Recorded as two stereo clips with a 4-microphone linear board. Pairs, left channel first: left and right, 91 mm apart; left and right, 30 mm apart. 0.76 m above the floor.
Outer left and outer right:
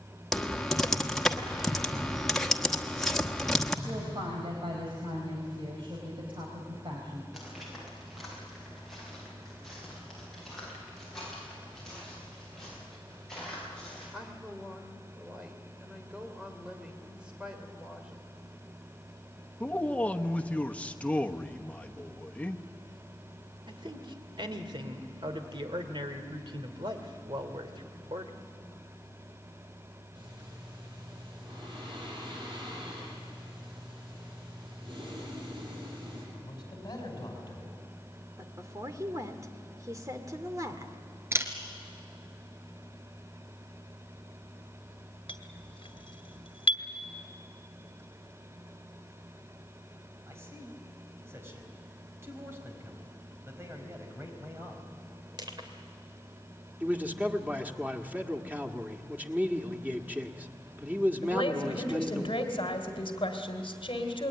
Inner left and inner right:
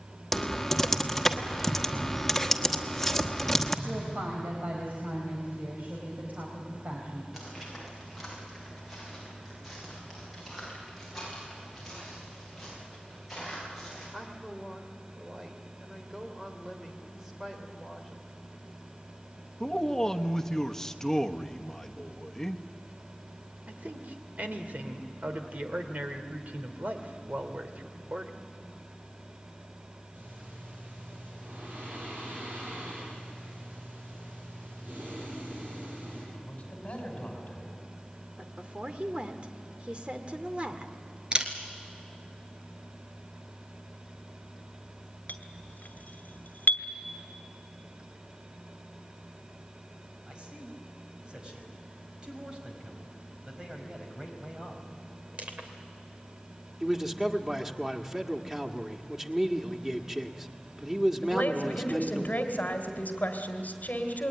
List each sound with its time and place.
0.3 s typing on a keyboard: 5° left (ahead or behind), 1.2 m
3.9 s a woman speaking: 65° right (ahead or behind), 4 m
7.3 s footsteps: centre (ahead or behind), 9 m; by 14.0 s 5° left (ahead or behind), 19.5 m
14.1 s a woman speaking: 10° right (ahead or behind), 3.5 m
19.6 s a man speaking: 15° left (ahead or behind), 1.1 m
23.7 s a man speaking: 60° right (ahead or behind), 2.5 m
30.1 s breathing: 60° right (ahead or behind), 10 m
36.3 s a man speaking: 45° left (ahead or behind), 5.5 m
38.4 s a woman speaking: 35° right (ahead or behind), 2 m
41.3 s a camera shutter: 30° right (ahead or behind), 2.0 m
45.3 s a clink: 70° left (ahead or behind), 2 m
50.3 s a man speaking: 30° right (ahead or behind), 5 m
55.3 s crushing: 50° right (ahead or behind), 3 m
56.8 s a man speaking: 20° right (ahead or behind), 1.6 m
61.2 s a woman speaking: 65° left (ahead or behind), 2.5 m